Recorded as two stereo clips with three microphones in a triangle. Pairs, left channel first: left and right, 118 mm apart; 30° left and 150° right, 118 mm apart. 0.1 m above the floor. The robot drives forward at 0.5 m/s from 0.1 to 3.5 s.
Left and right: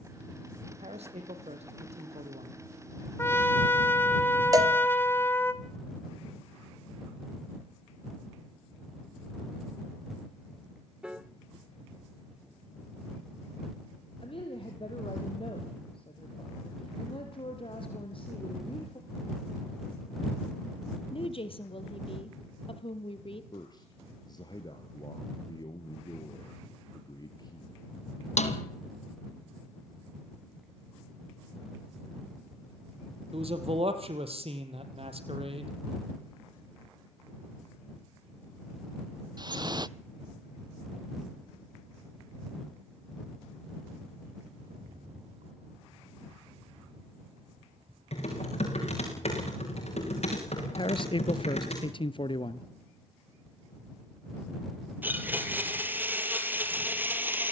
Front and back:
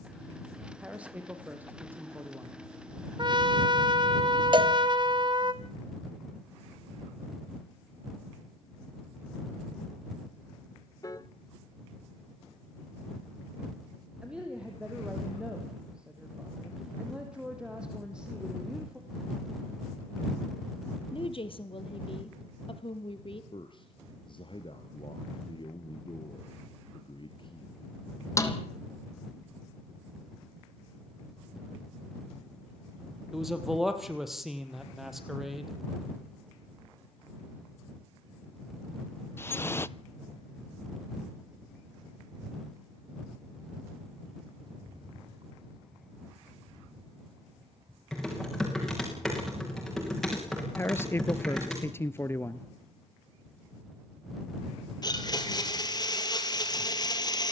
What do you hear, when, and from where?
0.8 s a man speaking: 70° right, 4.5 m; by 2.6 s 85° right, 4 m
3.2 s a trumpet: 160° left, 1.3 m
4.5 s a cowbell: 135° right, 1.6 m
11.0 s a piano: 15° right, 0.7 m
14.2 s a woman speaking: 125° left, 3.5 m
21.1 s a woman speaking: 60° left, 3 m
23.5 s a man speaking: 50° left, 2 m
28.4 s a snare drum: 95° left, 2.5 m
33.3 s a man speaking: 65° right, 4 m
39.4 s dripping: 40° right, 0.5 m
44.6 s a rattle: 110° right, 4.5 m
48.1 s typing on a keyboard: 115° left, 9.5 m
50.8 s a man speaking: 90° left, 1.5 m
55.0 s a blender: 20° right, 3.5 m